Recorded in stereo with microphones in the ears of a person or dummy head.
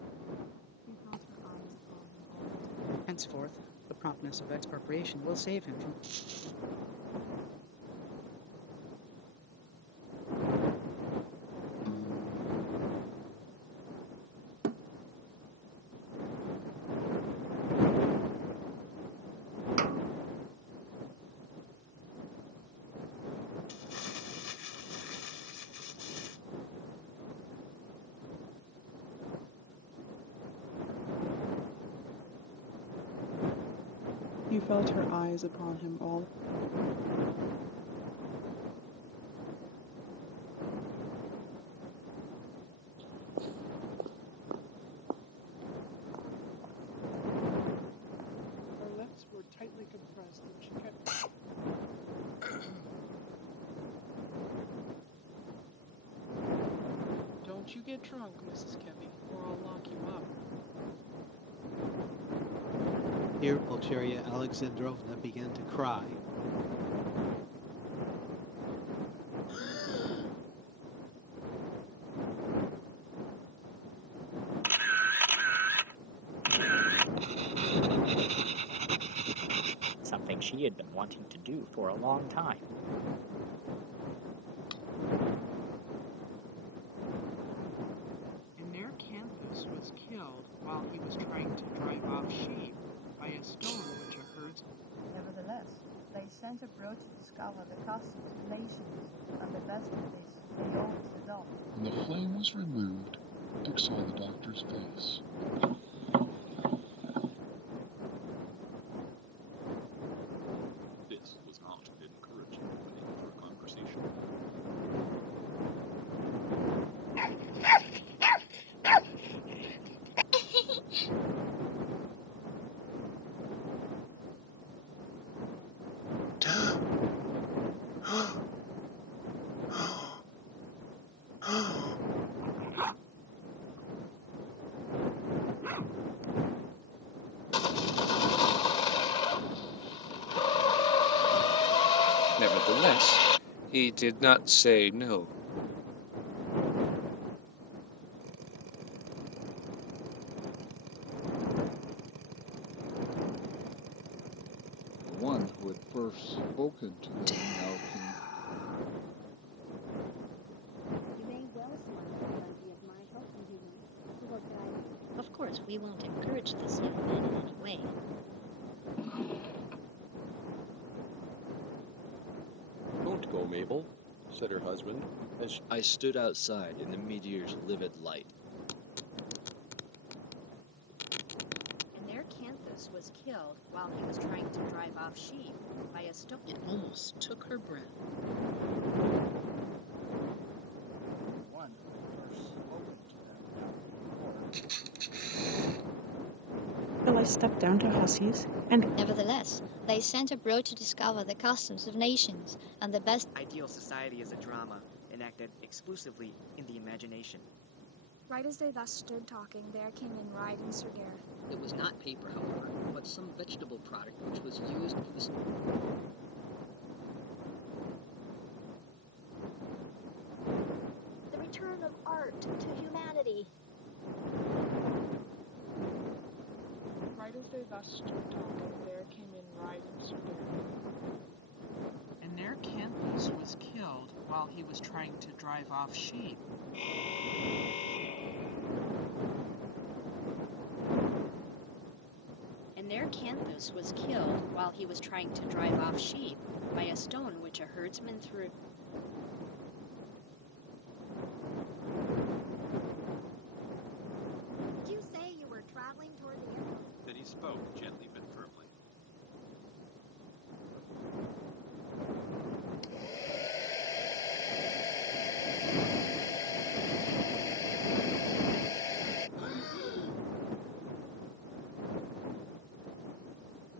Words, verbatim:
Henceforth, the promptness of expropriation will save him from... You felt her eyes upon him all. Her lips were tightly compressed and she kept... Don't you get drunk, Missus Kebby, or I'll lock you up. Here, Pulcheria Alexandrovna began to cry. Something she had been wanting to do for a long time. And their campus was killed while he was trying to drive off sheep by a storm which occurred. Nevertheless, they sent abroad to discover the castles of nations, and the best of this they always adopt. When the flame was removed, Dick saw the doctor's face. This was not an encouraging opening for a conversation. Nevertheless, he did not say no. The one who had first spoken to him now came. You may well smile at the idea of my helping you to what I... Of course, we won't encourage this young man in any way. Don't go, Mabel, said her husband, as I stood outside in the meteor's livid light. And there Canthus was killed while he was trying to drive off sheep by a stone. It almost took her breath. One first spoken to them now. Till I stepped down to Hussey's, and nevertheless, they sent abroad to discover the customs of nations, and the best ideal society is a drama enacted exclusively in the imagination. Right as they thus stood talking, there came in riding Sir Gareth. It was not paper, however, but some vegetable product which was used for the... The return of art to humanity. Right as they thus stood talking, there came in riding Sir Gareth. And there Canthus was killed while he was trying to drive off sheep. And there Canthus was killed while he was trying to drive off sheep by a stone which a herdsman threw. Did you say you were traveling toward the end? Then he spoke gently but firmly.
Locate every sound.
0.9 s a woman speaking: 80° left; by 3.0 s 70° left (ahead or behind)
3.1 s a man speaking: 50° left (ahead or behind)
6.0 s a dropped coin: 35° right (ahead or behind)
11.8 s a piano: 65° left (ahead or behind)
14.6 s a thud: 45° right (ahead or behind)
19.8 s a snare drum: 40° right (ahead or behind)
23.7 s crumpling: 60° left (ahead or behind)
34.5 s a woman speaking: 45° left (ahead or behind)
43.0 s footsteps: 45° right (ahead or behind); by 48.3 s 20° right (ahead or behind)
48.8 s a woman speaking: 50° left (ahead or behind)
51.1 s a drill: 40° left (ahead or behind)
52.4 s throat clearing: 55° left (ahead or behind)
57.4 s a woman speaking: centre (ahead or behind)
63.4 s a man speaking: 5° left (ahead or behind)
69.5 s breathing: 75° left (ahead or behind)
74.6 s a camera shutter: 15° right (ahead or behind)
77.2 s writing: 35° right (ahead or behind)
80.0 s a man speaking: 45° right (ahead or behind)
84.7 s a ringtone: 20° left (ahead or behind)
88.6 s a woman speaking: 20° left (ahead or behind)
93.6 s a chime: 45° right (ahead or behind)
95.1 s a woman speaking: 15° right (ahead or behind)
101.8 s a man speaking: 30° right (ahead or behind)
105.6 s tapping: 40° right (ahead or behind)
111.1 s a man speaking: 70° right (ahead or behind)
117.2 s a dog barking: 20° left (ahead or behind)
120.3 s a giggle: 75° left (ahead or behind)
126.4 s a gasp: 25° left (ahead or behind)
132.4 s a zipper: 20° right (ahead or behind)
137.5 s sawing: 30° left (ahead or behind)
142.4 s a man speaking: 55° left (ahead or behind)
148.2 s a drill: 80° right
155.1 s a man speaking: 35° left (ahead or behind)
157.3 s whispering: 85° left
161.2 s a woman speaking: 40° left (ahead or behind)
165.2 s a woman speaking: 30° right (ahead or behind)
169.0 s a drawer: 10° left (ahead or behind)
173.1 s a man speaking: 30° right (ahead or behind)
175.7 s a man speaking: 50° left (ahead or behind)
178.7 s tearing paper: 20° left (ahead or behind)
181.9 s a woman speaking: 70° left (ahead or behind)
186.5 s a woman speaking: 65° left (ahead or behind)
191.4 s a man speaking: 40° right (ahead or behind)
194.5 s a camera shutter: 50° right (ahead or behind)
197.1 s a woman speaking: 40° right (ahead or behind)
199.0 s a woman speaking: 40° left (ahead or behind)
203.3 s a man speaking: 65° left (ahead or behind)
208.3 s a woman speaking: 65° right (ahead or behind)
211.5 s a man speaking: 35° left (ahead or behind)
221.3 s a woman speaking: 75° left (ahead or behind)
227.2 s a woman speaking: 5° right (ahead or behind)
232.2 s a woman speaking: 85° left
236.7 s a car horn: 40° left (ahead or behind)
242.8 s a woman speaking: 70° left (ahead or behind)
254.8 s a woman speaking: 60° right (ahead or behind)
257.1 s a man speaking: 80° left
262.8 s a hair dryer: 25° left (ahead or behind)
269.4 s breathing: 45° left (ahead or behind)